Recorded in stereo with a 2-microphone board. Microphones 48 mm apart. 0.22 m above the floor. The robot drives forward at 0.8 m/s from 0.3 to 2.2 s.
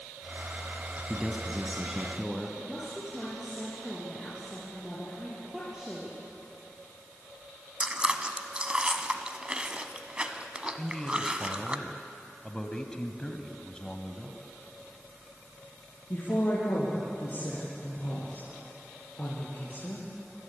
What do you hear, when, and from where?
1.1 s a man speaking: 10° right (ahead or behind), 1.7 m; by 2.5 s 5° right (ahead or behind), 2.5 m
2.6 s a woman speaking: 10° right (ahead or behind), 5.5 m
7.8 s chewing: 20° right (ahead or behind), 1.4 m
10.8 s a man speaking: 20° left (ahead or behind), 1.6 m
16.1 s a woman speaking: 45° left (ahead or behind), 6 m